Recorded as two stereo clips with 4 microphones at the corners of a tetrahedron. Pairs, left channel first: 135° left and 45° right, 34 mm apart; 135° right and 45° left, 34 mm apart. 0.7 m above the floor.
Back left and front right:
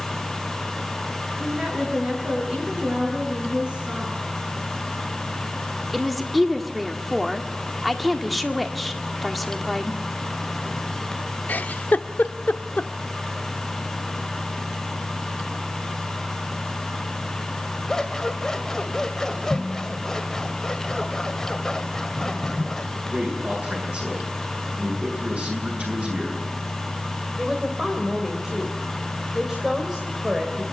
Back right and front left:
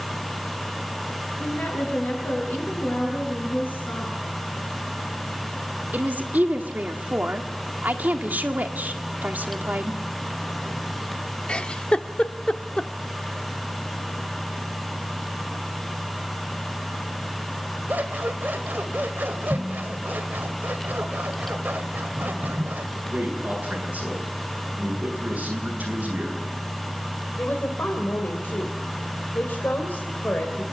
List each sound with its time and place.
1.4 s a woman speaking: 110° right, 7.5 m
5.9 s a woman speaking: 45° left, 1.9 m
11.5 s a giggle: 165° left, 0.8 m
17.9 s scissors: 60° left, 1.8 m
23.1 s a man speaking: 5° right, 9 m
27.4 s a woman speaking: 125° right, 2.5 m